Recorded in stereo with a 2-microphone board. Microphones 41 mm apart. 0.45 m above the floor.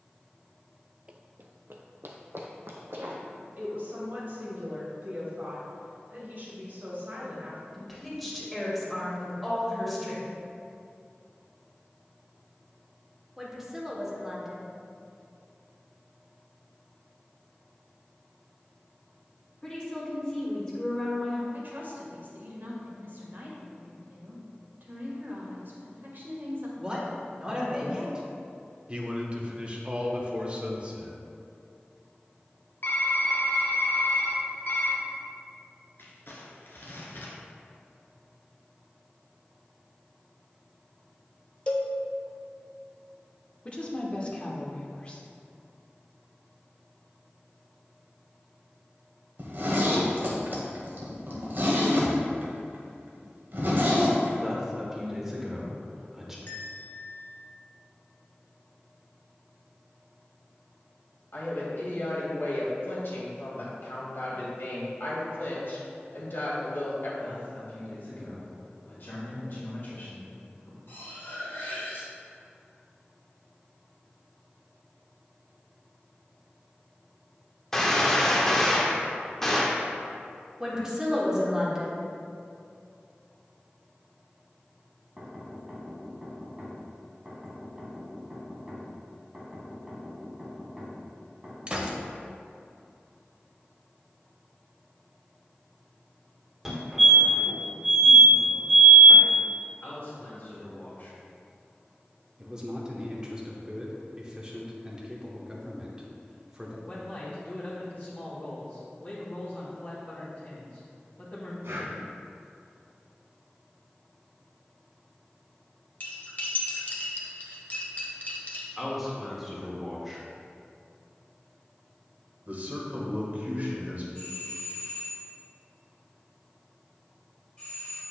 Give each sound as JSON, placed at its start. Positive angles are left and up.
{"t": 1.1, "sound": "running footsteps", "side_deg": -30, "distance_m": 0.5}
{"t": 3.6, "sound": "a woman speaking", "side_deg": -45, "distance_m": 2.0}
{"t": 7.7, "sound": "a woman speaking", "side_deg": 0, "distance_m": 1.8}
{"t": 13.4, "sound": "a woman speaking", "side_deg": -10, "distance_m": 1.1}
{"t": 19.6, "sound": "a woman speaking", "side_deg": 20, "distance_m": 1.5}
{"t": 21.5, "sound": "a woman speaking", "side_deg": -55, "distance_m": 1.5}
{"t": 26.8, "sound": "a man speaking", "side_deg": -20, "distance_m": 1.4}
{"t": 28.9, "sound": "a man speaking", "side_deg": -30, "distance_m": 0.8}
{"t": 32.8, "sound": "typing on a keyboard", "side_deg": 50, "distance_m": 0.7}
{"t": 36.0, "sound": "crumpling", "side_deg": 60, "distance_m": 1.3}
{"t": 41.7, "sound": "a cowbell", "side_deg": 30, "distance_m": 0.7}
{"t": 43.6, "sound": "a woman speaking", "side_deg": 30, "distance_m": 0.8}
{"t": 49.4, "sound": "a zipper", "side_deg": -55, "distance_m": 1.4}
{"t": 54.4, "sound": "a man speaking", "side_deg": -10, "distance_m": 1.2}
{"t": 56.5, "sound": "a bell", "side_deg": 60, "distance_m": 1.4}
{"t": 61.3, "sound": "a woman speaking", "side_deg": 60, "distance_m": 2.0}
{"t": 67.2, "sound": "a man speaking", "side_deg": 50, "distance_m": 1.6}
{"t": 70.9, "sound": "cutlery clinking", "side_deg": 65, "distance_m": 2.0}
{"t": 77.7, "sound": "a gunshot", "side_deg": 10, "distance_m": 0.8}
{"t": 80.6, "sound": "a woman speaking", "side_deg": -15, "distance_m": 1.0}
{"t": 85.2, "sound": "knocking", "side_deg": -15, "distance_m": 2.0}
{"t": 91.7, "sound": "a gunshot", "side_deg": -25, "distance_m": 0.8}
{"t": 96.7, "sound": "a fire alarm", "side_deg": -10, "distance_m": 1.7}
{"t": 99.8, "sound": "a man speaking", "side_deg": 55, "distance_m": 2.0}
{"t": 102.4, "sound": "a man speaking", "side_deg": -20, "distance_m": 0.7}
{"t": 106.9, "sound": "a man speaking", "side_deg": 45, "distance_m": 1.5}
{"t": 111.6, "sound": "breathing", "side_deg": -85, "distance_m": 1.2}
{"t": 116.0, "sound": "cutlery clinking", "side_deg": 40, "distance_m": 1.1}
{"t": 118.8, "sound": "a man speaking", "side_deg": -5, "distance_m": 1.5}
{"t": 122.5, "sound": "a man speaking", "side_deg": -40, "distance_m": 1.4}
{"t": 124.2, "sound": "a doorbell", "side_deg": 25, "distance_m": 2.5}